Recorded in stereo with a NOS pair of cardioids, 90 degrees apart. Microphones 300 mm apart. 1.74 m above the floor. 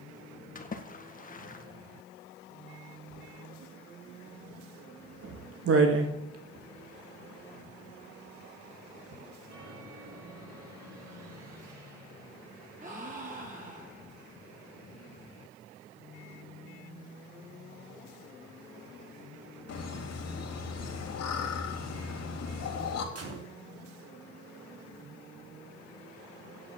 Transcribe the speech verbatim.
Writing.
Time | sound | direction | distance
0.6 | a splash | 30° left | 1.9 m
3.1 | writing | 55° right | 2.5 m
9.4 | a chime | 65° right | 5 m
12.8 | a gasp | 30° right | 4 m
19.7 | laughter | 60° left | 3.5 m
23.1 | a gunshot | 60° right | 3 m